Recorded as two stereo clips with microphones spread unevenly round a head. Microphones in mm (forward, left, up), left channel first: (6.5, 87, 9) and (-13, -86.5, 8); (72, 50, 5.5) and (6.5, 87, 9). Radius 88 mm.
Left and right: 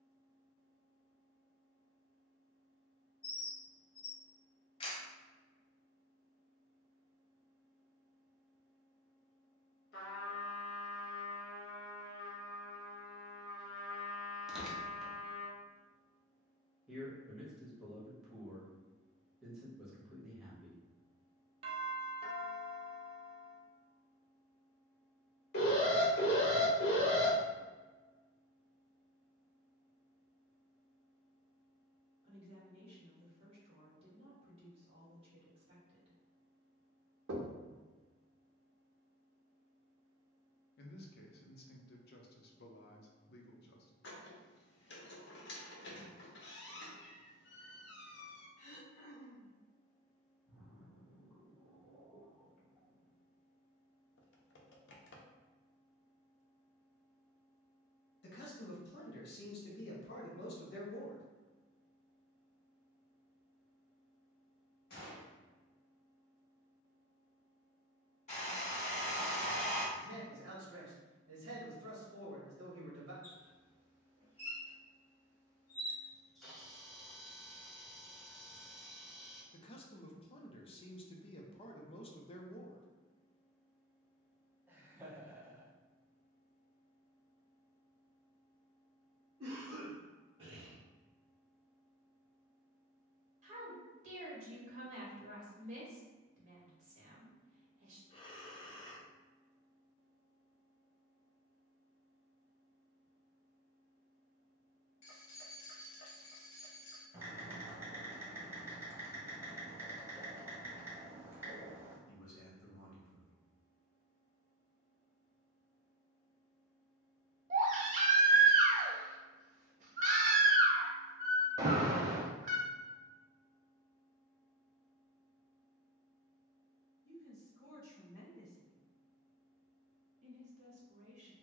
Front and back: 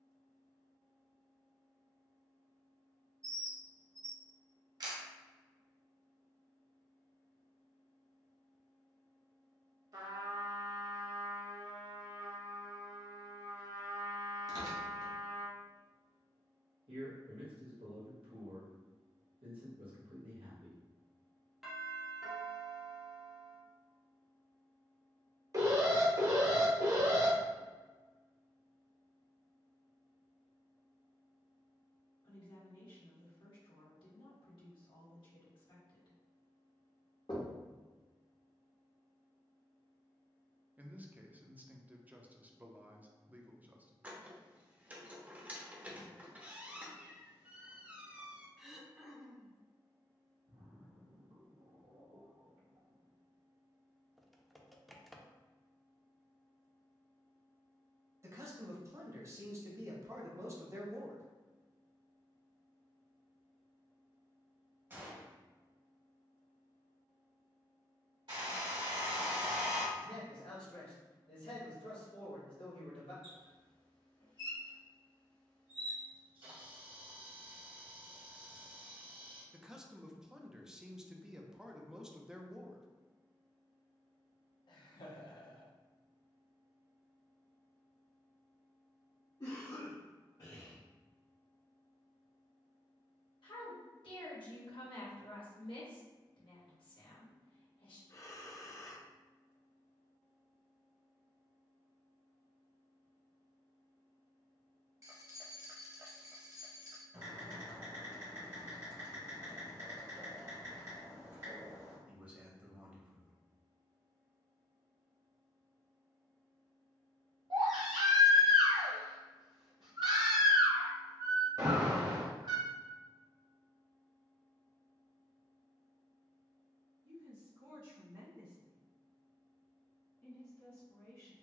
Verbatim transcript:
Here, amidst his beloved poor, Vincent was completely happy. An examination of the first drawer did not produce all that she had expected. In this case, instinctive justice belies legal justice. The custom of plunder seems to be a part of most of their war. His neck was outstretched, and his head was thrust forward as though he were devout. The custom of plunder seems to be a part of most of their war. How dared you come after us, miss? Demanded Sam. As He was at the rendezvous. You can score tremendously. In his desperation,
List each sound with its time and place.
3.2 s a bird: 130° left, 0.6 m
4.8 s a camera shutter: 140° left, 0.8 m
9.9 s a trumpet: 115° left, 1.2 m
14.5 s tearing paper: 175° left, 0.7 m
16.9 s a man speaking: 175° left, 1.1 m
21.6 s a doorbell: 125° right, 0.7 m
25.5 s an alarm: 110° left, 1.0 m
32.2 s a woman speaking: 35° right, 1.6 m
37.3 s knocking: 85° right, 0.6 m
40.8 s a man speaking: 85° left, 0.6 m
44.0 s a squeak: 85° left, 0.7 m
48.6 s throat clearing: 70° left, 0.8 m
50.5 s a splash: 170° left, 1.0 m
54.2 s typing on a keyboard: 60° left, 0.6 m
58.2 s a man speaking: 100° left, 1.0 m
64.9 s a gunshot: 100° left, 1.1 m
68.3 s a hair dryer: 135° left, 1.4 m
70.0 s a man speaking: 65° right, 1.0 m
73.2 s a squeak: 20° right, 1.9 m
76.1 s a camera shutter: 175° left, 1.0 m
79.5 s a man speaking: 70° left, 0.5 m
84.7 s laughter: 20° right, 0.7 m
89.4 s a cough: 50° right, 0.9 m
93.4 s a woman speaking: 50° right, 1.4 m
98.1 s breathing: 20° left, 0.6 m
105.0 s keys jangling: 105° left, 1.0 m
107.1 s typing on a keyboard: 170° right, 1.2 m
112.1 s a man speaking: 85° left, 0.8 m
117.5 s a baby crying: 145° right, 0.6 m
121.6 s an alarm: 165° right, 0.5 m
127.0 s a woman speaking: 155° left, 1.5 m
130.2 s a woman speaking: 75° right, 0.6 m